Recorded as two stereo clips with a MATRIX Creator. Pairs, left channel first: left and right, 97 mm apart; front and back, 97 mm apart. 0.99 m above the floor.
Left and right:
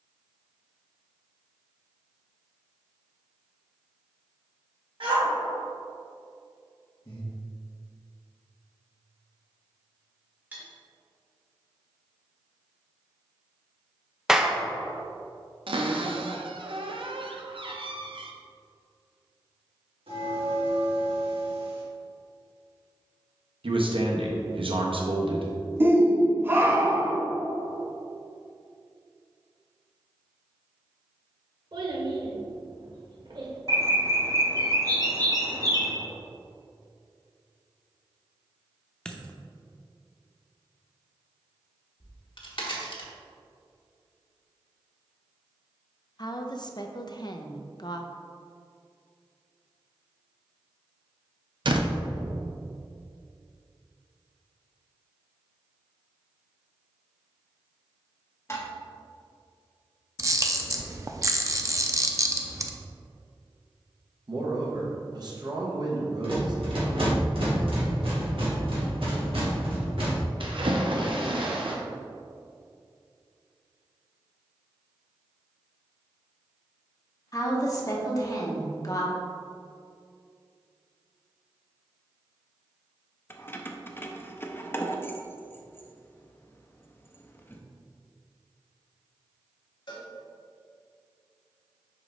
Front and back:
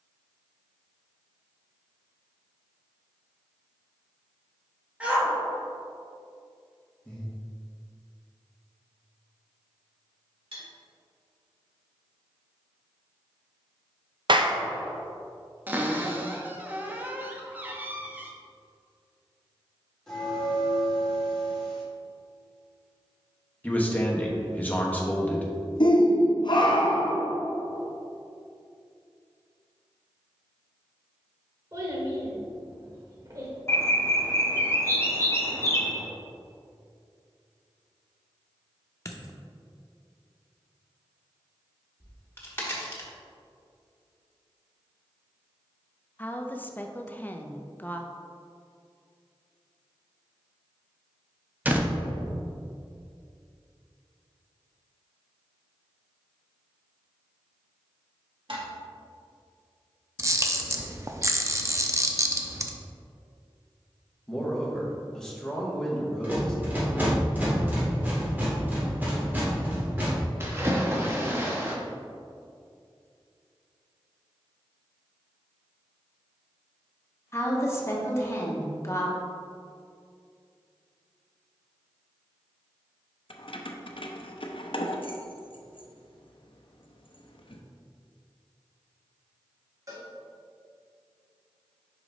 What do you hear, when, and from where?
5.0 s a shout: 105° right, 1.9 m
7.0 s breathing: 80° left, 1.2 m
10.5 s cutlery clinking: 160° right, 1.7 m
14.3 s a clap: 175° right, 0.6 m
15.7 s a cupboard door: 110° right, 0.6 m
20.1 s a bell: 85° right, 1.8 m
23.6 s a man speaking: 75° right, 1.0 m
25.8 s a shout: 25° right, 0.9 m
31.7 s a child speaking: 130° right, 1.6 m
33.7 s a bird: 55° right, 1.0 m
39.0 s a dropped coin: 15° left, 0.6 m
42.0 s a crack: 65° left, 1.2 m
46.2 s a woman speaking: 70° left, 0.5 m
51.6 s a door slam: 110° right, 0.7 m
58.5 s dishes clattering: 150° left, 1.0 m
60.2 s a camera shutter: 135° right, 0.5 m
64.3 s a man speaking: 80° right, 1.1 m
66.2 s a rattle: 110° right, 2 m
70.4 s a splash: 115° right, 0.9 m
77.3 s a woman speaking: 55° left, 1.0 m
83.3 s keys jangling: 25° left, 0.5 m
89.9 s a cowbell: 125° left, 1.4 m